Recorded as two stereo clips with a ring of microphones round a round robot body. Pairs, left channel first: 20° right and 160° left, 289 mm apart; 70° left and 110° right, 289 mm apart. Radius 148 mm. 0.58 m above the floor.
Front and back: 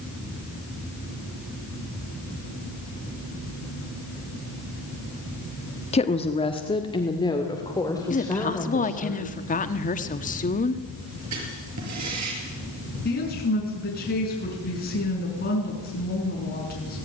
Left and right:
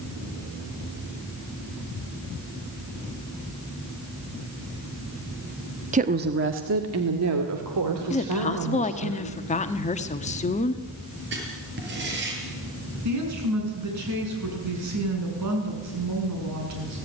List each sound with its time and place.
5.9 s a woman speaking: 70° right, 1.3 m; by 9.1 s 105° right, 3.5 m
8.1 s a woman speaking: 20° left, 1.4 m
11.3 s writing: 165° right, 6.5 m
13.1 s a woman speaking: 80° right, 8 m